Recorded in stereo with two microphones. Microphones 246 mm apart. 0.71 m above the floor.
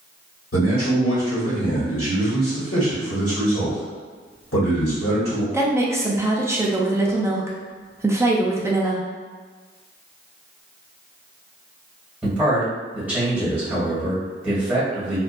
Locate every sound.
0.5 s a man speaking: 60° left (ahead or behind), 1.5 m
5.5 s a woman speaking: 10° right (ahead or behind), 0.5 m
12.2 s a man speaking: 5° right (ahead or behind), 1.5 m